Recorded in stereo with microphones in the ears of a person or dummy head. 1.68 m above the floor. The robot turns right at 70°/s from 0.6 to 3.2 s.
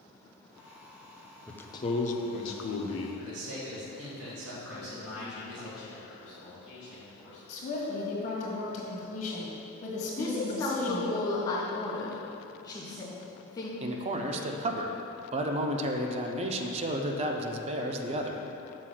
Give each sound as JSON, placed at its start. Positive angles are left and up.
{"t": 1.5, "sound": "a man speaking", "azimuth_deg": 5, "distance_m": 0.9}
{"t": 3.2, "sound": "a man speaking", "side_deg": -80, "distance_m": 2.5}
{"t": 4.7, "sound": "a man speaking", "side_deg": 0, "distance_m": 2.5}
{"t": 7.5, "sound": "a woman speaking", "side_deg": 50, "distance_m": 1.9}
{"t": 10.1, "sound": "a woman speaking", "side_deg": 25, "distance_m": 0.9}
{"t": 13.8, "sound": "a man speaking", "side_deg": -40, "distance_m": 0.6}